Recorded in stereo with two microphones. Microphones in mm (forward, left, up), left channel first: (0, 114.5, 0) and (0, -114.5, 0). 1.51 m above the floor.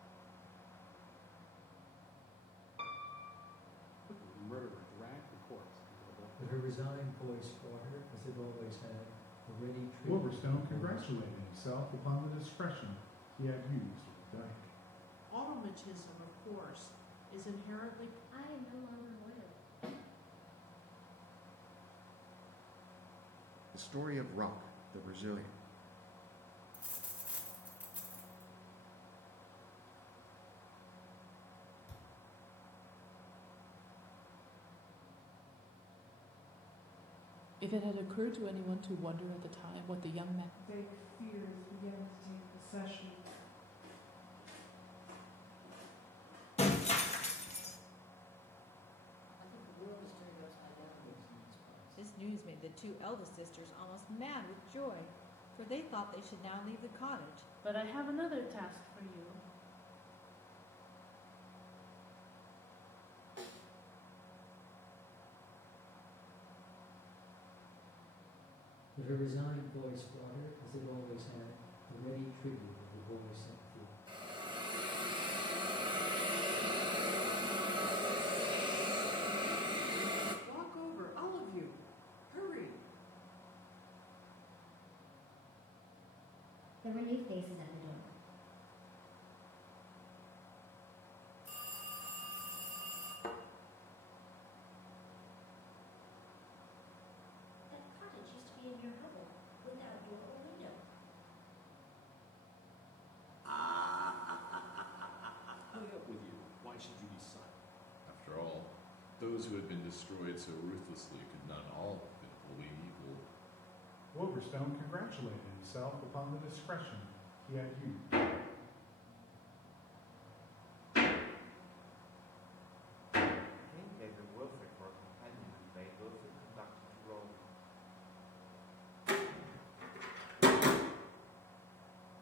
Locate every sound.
2.8 s a piano: 25° right (ahead or behind), 0.9 m
4.1 s a man speaking: 20° left (ahead or behind), 0.7 m
6.4 s a man speaking: 20° left (ahead or behind), 3 m
10.0 s a man speaking: 65° left (ahead or behind), 0.9 m
15.3 s a woman speaking: 70° left (ahead or behind), 1.3 m
18.3 s a woman speaking: 65° left (ahead or behind), 1.0 m
19.8 s a snare drum: 5° left (ahead or behind), 3 m
23.7 s a man speaking: 60° right (ahead or behind), 0.6 m
26.7 s a dropped coin: 5° right (ahead or behind), 1.2 m
31.9 s a thud: 70° left (ahead or behind), 3.5 m
37.6 s a woman speaking: 25° right (ahead or behind), 0.6 m
40.6 s a woman speaking: 60° left (ahead or behind), 1.8 m
43.2 s footsteps: 65° right (ahead or behind), 4.5 m; by 46.4 s 45° right (ahead or behind), 5.5 m
46.6 s breaking glass: 30° left (ahead or behind), 0.8 m
49.4 s a man speaking: 60° left (ahead or behind), 2.5 m
52.0 s a woman speaking: 25° left (ahead or behind), 0.7 m
57.6 s a woman speaking: 5° right (ahead or behind), 1.2 m
63.4 s a snare drum: 55° right (ahead or behind), 0.8 m
69.0 s a man speaking: 65° left (ahead or behind), 3.5 m
74.1 s a hiss: 20° right (ahead or behind), 1.0 m
80.5 s a woman speaking: 80° left, 1.6 m
86.8 s a woman speaking: 45° right (ahead or behind), 1.2 m
91.5 s a phone ringing: 50° right (ahead or behind), 3 m
93.2 s a thud: 40° left (ahead or behind), 1.3 m
97.7 s a woman speaking: 65° left (ahead or behind), 4 m
103.5 s laughter: 80° right, 0.6 m
105.7 s a man speaking: 5° left (ahead or behind), 1.9 m
108.1 s a man speaking: 45° left (ahead or behind), 1.0 m
114.1 s a man speaking: 10° left (ahead or behind), 2.5 m
118.1 s hammering: 70° left (ahead or behind), 2.5 m
123.6 s a man speaking: 10° right (ahead or behind), 2 m
129.1 s a door slam: 50° right (ahead or behind), 1.1 m